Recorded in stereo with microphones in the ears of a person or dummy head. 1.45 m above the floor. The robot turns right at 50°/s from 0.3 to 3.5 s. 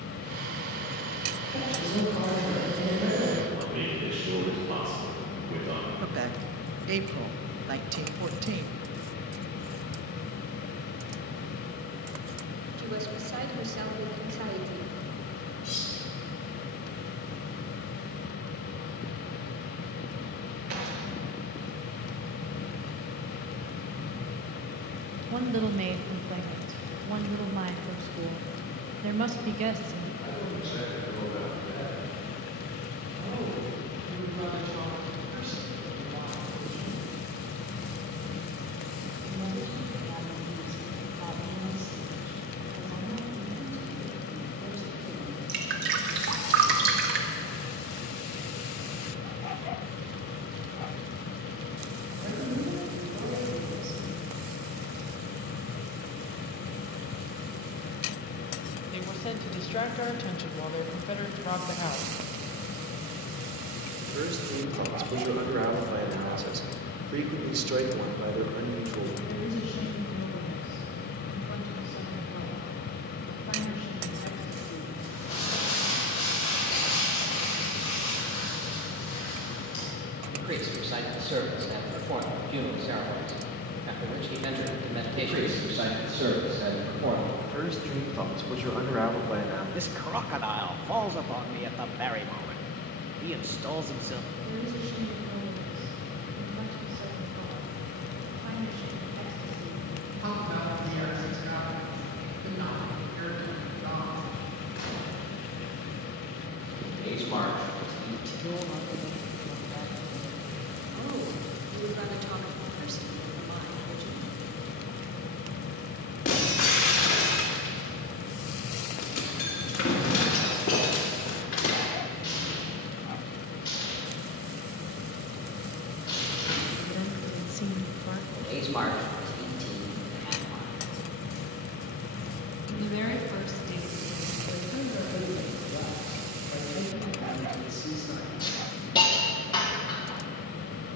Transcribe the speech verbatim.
I'll make it as short as possible. We're talking. Okay. April nineteen fourteen. She was beside herself with anxiety. One little maid complained, one little mind from school. There must be guests in I don't expect to go about that. Oh, you would rather talk personally than walk with me. Mother took the attitudes about my speech, as I not even to you in the first period. Every minute before I was They were sent to distract our attention while their confederates robbed the house. First came thoughts which are unraveled by analysis, frequently strike one by their unusual weight. There is a shame in nobleness, confronting the Son of God, a finer shame in ecstasy. The priest recited the service and performed funeral ceremonies, after which he entered into meditation. The priest recited the service and performed First dream thoughts which are unraveled by analysis. This crocodile falls upon me at the very moment. He installs himself. There is a shame in nobleness, confronting the Son of God, a finer shame in ecstasy. How about the Exodus Valley, the novel inheritance of God? Day's march was easy. Your argument from that moment. Oh, you would rather talk personally than the mind, would you? Day's march was eighteen and a half miles. In the very first days of the they turned their enemies west by taking them down to the seaside.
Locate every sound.
1.5 s a woman speaking: 110° left, 5.5 m; by 3.4 s 150° right, 5.5 m
3.5 s a man speaking: 50° right (ahead or behind), 2 m
6.0 s a woman speaking: 75° right (ahead or behind), 0.6 m
12.8 s a woman speaking: 60° right (ahead or behind), 1.4 m
15.6 s cutlery clinking: 50° left (ahead or behind), 2.5 m
20.7 s a gunshot: 55° right (ahead or behind), 1.5 m
25.3 s a woman speaking: 50° right (ahead or behind), 0.6 m
30.2 s a man speaking: 25° left (ahead or behind), 4 m
33.2 s a woman speaking: 50° right (ahead or behind), 4.5 m
39.2 s a woman speaking: 10° right (ahead or behind), 2.5 m
45.5 s dripping: 60° right (ahead or behind), 1.3 m
52.1 s a woman speaking: 90° right, 3.5 m
58.9 s a woman speaking: 35° left (ahead or behind), 0.8 m
64.0 s a man speaking: 65° right (ahead or behind), 1.7 m
69.3 s a woman speaking: 75° left (ahead or behind), 1.2 m
75.0 s crumpling: 35° left (ahead or behind), 4 m
80.3 s a man speaking: 30° right (ahead or behind), 2 m
85.2 s a man speaking: 65° right (ahead or behind), 1.7 m
87.4 s a man speaking: 5° right (ahead or behind), 1.6 m
89.7 s a man speaking: 10° right (ahead or behind), 0.5 m
94.4 s a woman speaking: 75° right (ahead or behind), 1.4 m
100.2 s a woman speaking: 80° right, 3.5 m
104.8 s a gunshot: 50° left (ahead or behind), 5.5 m
106.8 s a man speaking: 30° left (ahead or behind), 4 m
108.4 s a man speaking: 15° left (ahead or behind), 1.3 m
110.9 s a woman speaking: 70° right (ahead or behind), 1.7 m
116.2 s breaking glass: 60° left (ahead or behind), 2 m
122.2 s tearing paper: 30° left (ahead or behind), 3 m
126.8 s a woman speaking: 70° left (ahead or behind), 0.7 m
128.3 s a man speaking: 5° left (ahead or behind), 3 m
132.7 s a woman speaking: 80° left, 1.7 m
134.5 s a man speaking: 60° left (ahead or behind), 2 m
138.4 s a hiss: 25° left (ahead or behind), 1.7 m